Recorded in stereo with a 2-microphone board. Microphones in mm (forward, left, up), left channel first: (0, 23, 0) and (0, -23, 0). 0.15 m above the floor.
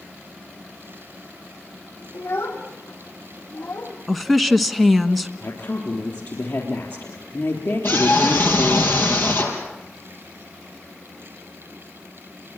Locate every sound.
2.1 s a child speaking: 80° left, 5.5 m; by 3.9 s 65° left (ahead or behind), 5 m
4.1 s a woman speaking: centre (ahead or behind), 1.3 m
5.4 s a woman speaking: 65° left (ahead or behind), 3.5 m
7.8 s a scream: 50° left (ahead or behind), 4 m